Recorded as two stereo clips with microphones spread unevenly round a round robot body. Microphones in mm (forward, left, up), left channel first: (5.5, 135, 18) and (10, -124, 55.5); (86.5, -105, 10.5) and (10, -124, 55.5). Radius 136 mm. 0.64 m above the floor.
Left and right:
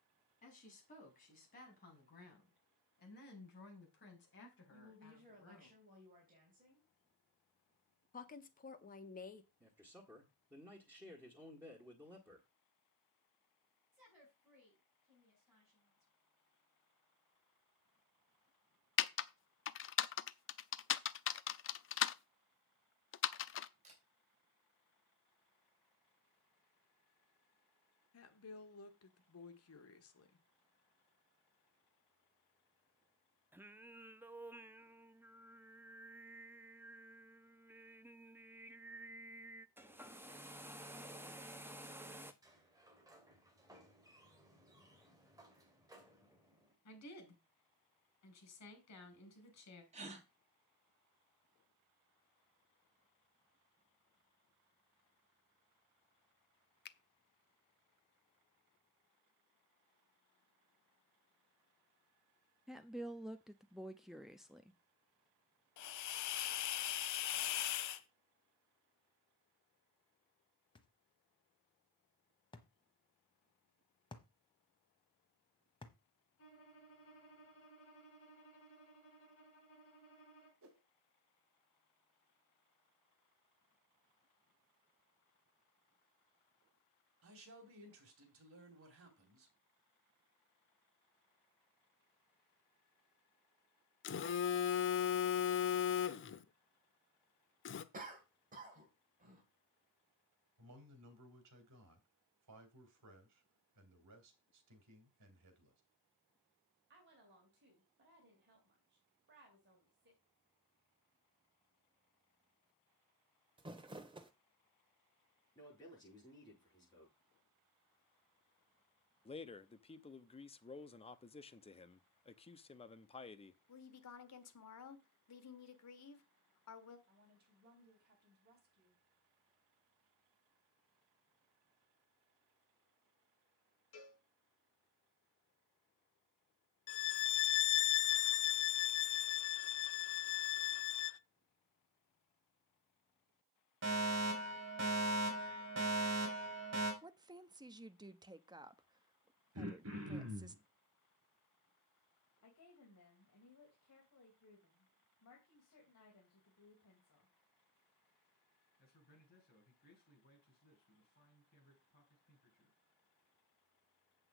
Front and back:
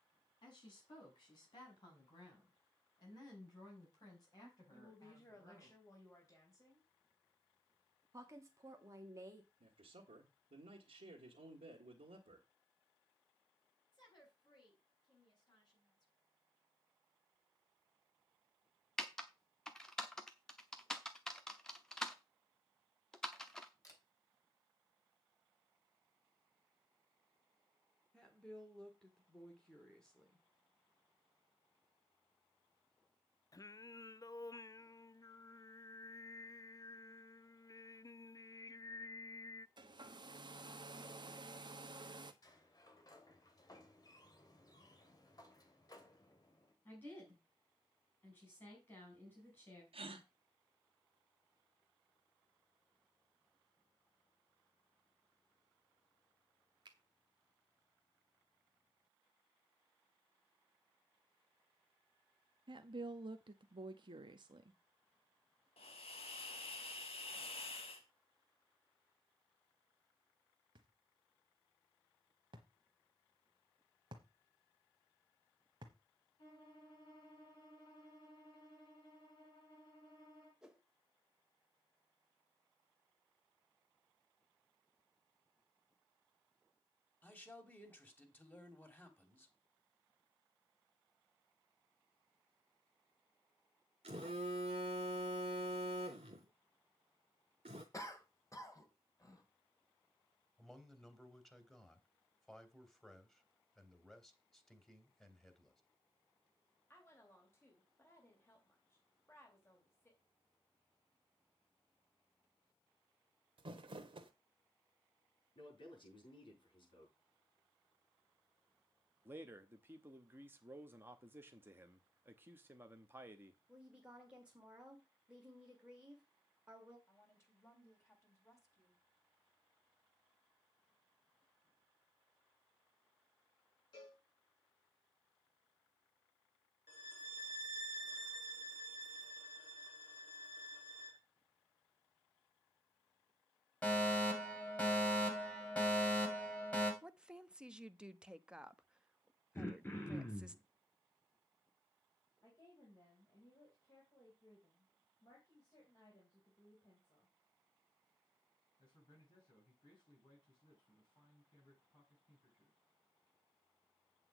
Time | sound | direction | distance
0.4 | a woman speaking | 30° left | 6.5 m
4.7 | a woman speaking | 30° right | 4 m
8.1 | a woman speaking | 110° left | 1.3 m
9.6 | a man speaking | 175° right | 1.7 m
13.9 | a woman speaking | straight ahead | 6 m
19.0 | typing on a keyboard | 75° left | 0.6 m
23.8 | a camera shutter | 25° right | 4.5 m
28.1 | a woman speaking | 80° left | 1.8 m
33.5 | singing | 5° right | 0.5 m
39.8 | a hair dryer | straight behind | 1.2 m
42.4 | a sliding door | 10° right | 2.5 m
46.9 | a woman speaking | 80° left | 4.5 m
49.9 | a gasp | 155° right | 1.8 m
56.9 | a finger snap | 130° left | 0.6 m
62.7 | a woman speaking | 165° left | 0.7 m
65.8 | a hiss | 65° left | 0.8 m
70.8 | a thud | 165° left | 1.0 m
76.4 | a violin | 50° left | 3.5 m
80.6 | a whoosh | 60° right | 1.9 m
87.2 | a man speaking | 50° right | 3.5 m
94.0 | a phone buzzing | 140° left | 0.7 m
97.9 | a cough | 25° right | 3.5 m
100.6 | a man speaking | 65° right | 3 m
106.9 | a woman speaking | 40° right | 4 m
113.6 | crumpling | 160° right | 1.0 m
115.5 | a man speaking | 15° left | 8 m
119.2 | a man speaking | 95° left | 0.8 m
123.7 | a woman speaking | 100° left | 1.6 m
127.1 | a woman speaking | 35° right | 4.5 m
133.9 | a cowbell | 50° left | 5 m
136.9 | a violin | 120° left | 0.5 m
143.8 | a fire alarm | 45° right | 5.5 m
147.0 | a woman speaking | 15° right | 0.8 m
149.6 | throat clearing | 50° right | 5 m
152.4 | a woman speaking | 65° left | 3 m
158.8 | a man speaking | 35° left | 6.5 m